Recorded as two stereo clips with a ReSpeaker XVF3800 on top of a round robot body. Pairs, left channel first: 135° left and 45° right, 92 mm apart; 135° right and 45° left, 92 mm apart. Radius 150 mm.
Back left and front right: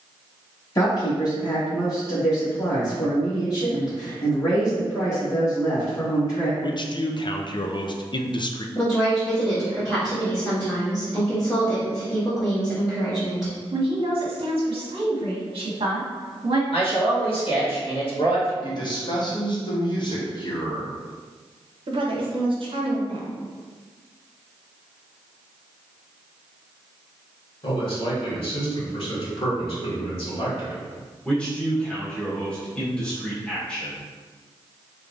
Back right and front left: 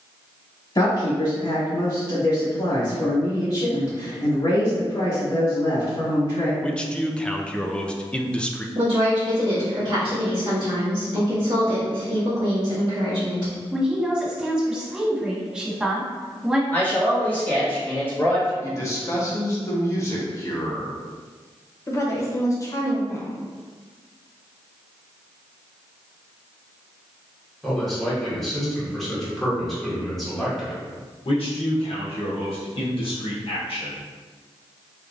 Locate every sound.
0.8 s a woman speaking: straight behind, 1.8 m
6.6 s a man speaking: 150° left, 0.5 m
8.8 s a woman speaking: 80° left, 1.6 m
13.7 s a woman speaking: 35° right, 1.4 m
16.7 s a man speaking: 155° left, 1.5 m
18.6 s a man speaking: 170° left, 1.1 m
21.9 s a woman speaking: 75° right, 0.7 m
27.6 s a man speaking: 140° left, 1.8 m
31.2 s a man speaking: 145° right, 1.1 m